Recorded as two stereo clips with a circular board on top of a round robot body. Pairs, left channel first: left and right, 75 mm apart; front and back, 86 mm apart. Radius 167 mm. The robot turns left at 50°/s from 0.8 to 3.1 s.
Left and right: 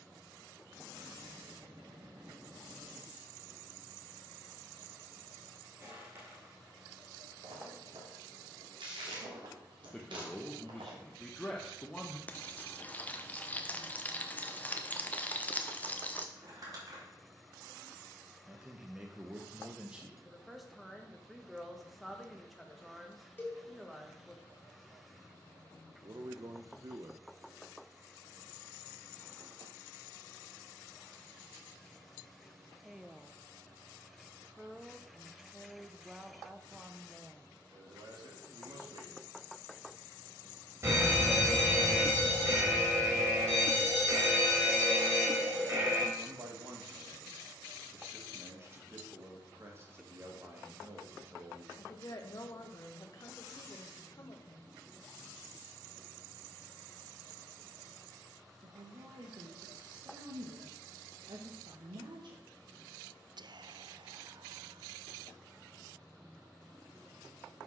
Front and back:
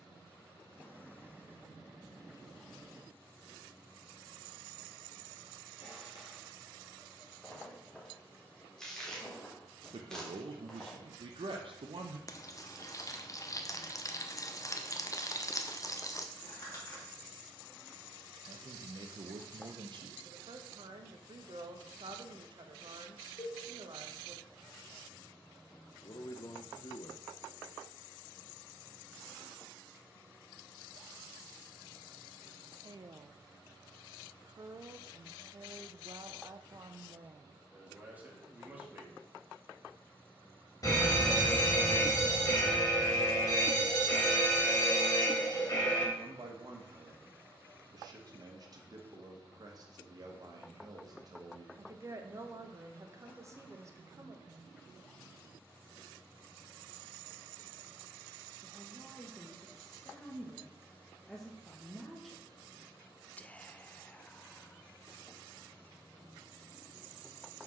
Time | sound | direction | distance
5.8 | footsteps | 30° right | 1.2 m
7.4 | a splash | 85° right | 2 m
9.9 | a man speaking | 170° left | 0.8 m
12.3 | frying | 30° left | 1.0 m
16.4 | crumpling | 55° right | 3 m
18.5 | a man speaking | 165° right | 0.8 m
20.2 | a woman speaking | straight behind | 1.3 m
23.4 | a cowbell | 25° left | 3 m
26.0 | a man speaking | 40° right | 0.6 m
32.8 | a woman speaking | 170° right | 0.6 m
37.7 | a man speaking | 110° right | 2.5 m
40.8 | a fire alarm | 40° right | 3.5 m
46.2 | a man speaking | 145° right | 1.8 m
51.8 | a woman speaking | 130° left | 1.2 m
58.6 | a woman speaking | 85° right | 1.1 m
63.4 | whispering | 75° right | 0.5 m